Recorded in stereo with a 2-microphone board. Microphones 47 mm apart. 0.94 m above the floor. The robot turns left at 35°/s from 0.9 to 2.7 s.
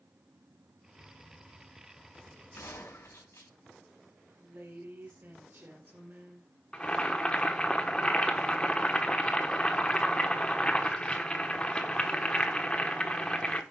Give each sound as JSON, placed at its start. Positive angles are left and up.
{"t": 2.5, "sound": "a gunshot", "side_deg": 80, "distance_m": 3.5}
{"t": 4.4, "sound": "a woman speaking", "side_deg": -50, "distance_m": 3.5}
{"t": 6.7, "sound": "boiling", "side_deg": 20, "distance_m": 1.0}